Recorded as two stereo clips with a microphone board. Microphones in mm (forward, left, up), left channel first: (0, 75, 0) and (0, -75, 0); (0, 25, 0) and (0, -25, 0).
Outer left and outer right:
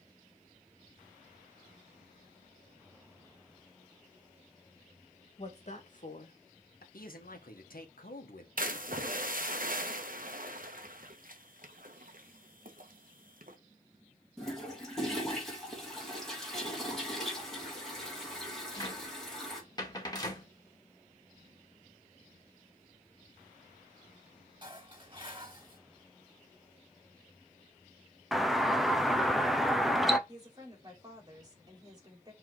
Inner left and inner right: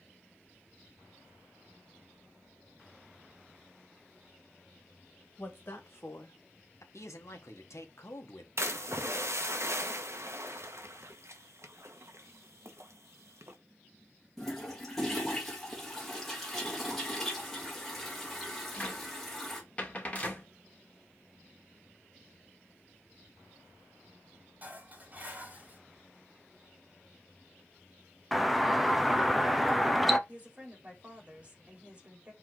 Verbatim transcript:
What's that for? He isn't likely to take cold with me. He is a friend of my father's, and he has been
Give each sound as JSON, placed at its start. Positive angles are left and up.
{"t": 5.4, "sound": "a woman speaking", "side_deg": 45, "distance_m": 2.0}
{"t": 6.9, "sound": "a man speaking", "side_deg": 75, "distance_m": 1.5}
{"t": 8.6, "sound": "a splash", "side_deg": -70, "distance_m": 1.1}
{"t": 14.4, "sound": "a toilet flushing", "side_deg": 5, "distance_m": 3.5}
{"t": 18.7, "sound": "a cupboard door", "side_deg": 25, "distance_m": 2.0}
{"t": 24.6, "sound": "dishes clattering", "side_deg": -35, "distance_m": 2.0}
{"t": 28.3, "sound": "a doorbell", "side_deg": 0, "distance_m": 0.7}
{"t": 30.3, "sound": "a woman speaking", "side_deg": -25, "distance_m": 3.5}